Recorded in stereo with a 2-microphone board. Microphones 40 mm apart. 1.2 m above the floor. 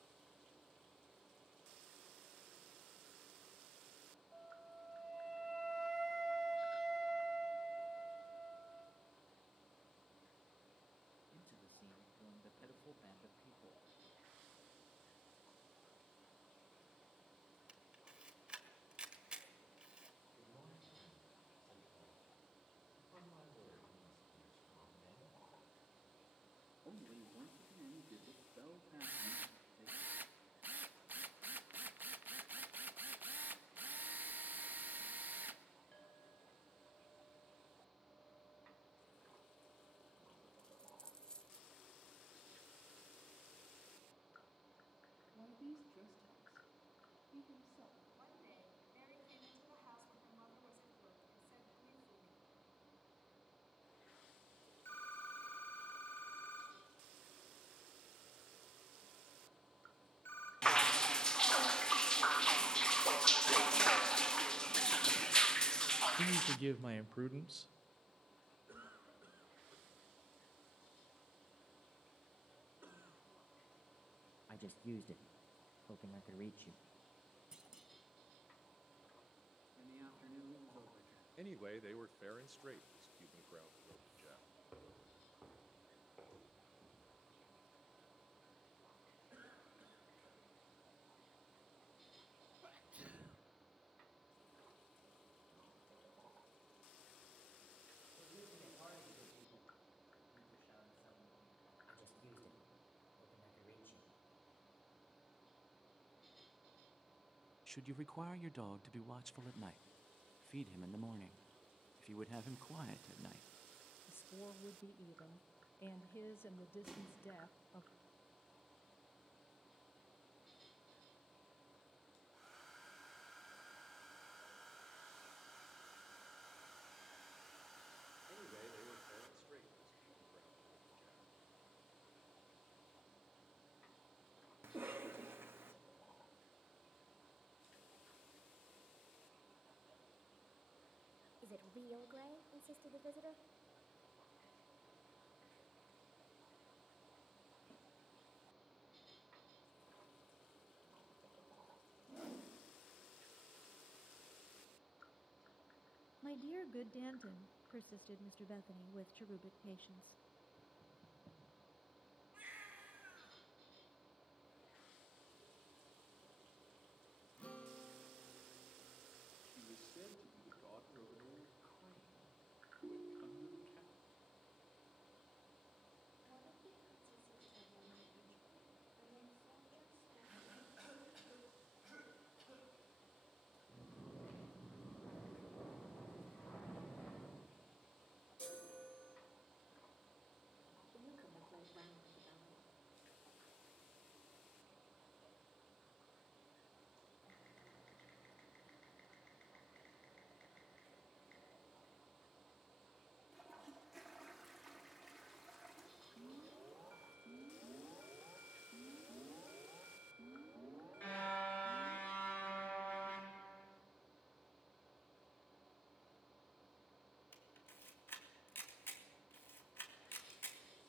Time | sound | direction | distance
4.3 | a flute | centre (ahead or behind) | 2.5 m
11.3 | a man speaking | 50° left (ahead or behind) | 1.6 m
17.7 | a camera shutter | 25° right (ahead or behind) | 1.6 m
20.4 | a man speaking | 15° left (ahead or behind) | 6 m
26.9 | a man speaking | 60° right (ahead or behind) | 2 m
29.0 | a drill | 55° right (ahead or behind) | 1.1 m
35.9 | a clink | 35° left (ahead or behind) | 6 m
40.6 | a dropped coin | 25° left (ahead or behind) | 1.0 m
45.3 | a woman speaking | 5° right (ahead or behind) | 2 m
48.2 | a woman speaking | 70° right (ahead or behind) | 4 m
54.9 | a phone ringing | 75° left (ahead or behind) | 2 m
60.6 | dripping | 20° left (ahead or behind) | 0.5 m
66.2 | a man speaking | 5° right (ahead or behind) | 0.6 m
68.7 | a cough | 65° right (ahead or behind) | 4.5 m
74.5 | a man speaking | 55° left (ahead or behind) | 0.7 m
77.5 | a clunk | 15° right (ahead or behind) | 1.6 m
79.8 | a man speaking | 85° right | 2 m
81.4 | a man speaking | centre (ahead or behind) | 0.5 m
83.9 | footsteps | 5° right (ahead or behind) | 6 m
89.3 | a cough | 40° right (ahead or behind) | 7 m
92.6 | a sneeze | 35° right (ahead or behind) | 0.8 m
98.2 | a man speaking | 80° left | 9 m
101.9 | a man speaking | 65° left (ahead or behind) | 5 m
107.7 | a man speaking | 10° left (ahead or behind) | 0.5 m
114.1 | a woman speaking | 80° left | 0.9 m
116.8 | an explosion | centre (ahead or behind) | 3 m
122.3 | a hair dryer | 5° left (ahead or behind) | 1.5 m
128.3 | a man speaking | 15° right (ahead or behind) | 3 m
134.6 | a cough | 85° right | 1.6 m
141.4 | a woman speaking | 65° right (ahead or behind) | 1.1 m
147.7 | a snare drum | 50° left (ahead or behind) | 1.9 m
152.1 | a whoosh | 5° right (ahead or behind) | 4 m
156.2 | a woman speaking | 40° left (ahead or behind) | 0.6 m
160.6 | knocking | 35° right (ahead or behind) | 2 m
162.3 | a baby crying | 40° right (ahead or behind) | 4 m
167.4 | a guitar | 35° left (ahead or behind) | 0.7 m
169.4 | a man speaking | 25° left (ahead or behind) | 3 m
172.8 | a ringtone | 40° right (ahead or behind) | 1.1 m
176.2 | a woman speaking | 50° right (ahead or behind) | 4 m
180.3 | a cough | 5° right (ahead or behind) | 6.5 m
183.7 | snoring | 70° left (ahead or behind) | 9 m
188.4 | a chime | 35° left (ahead or behind) | 4.5 m
190.9 | a woman speaking | 70° right (ahead or behind) | 2.5 m
197.2 | typing on a keyboard | 25° left (ahead or behind) | 6 m
203.3 | a toilet flushing | centre (ahead or behind) | 1.7 m
206.2 | an alarm | 60° right (ahead or behind) | 3.5 m
211.0 | a car horn | 45° left (ahead or behind) | 8 m
217.3 | a camera shutter | 75° left (ahead or behind) | 2.5 m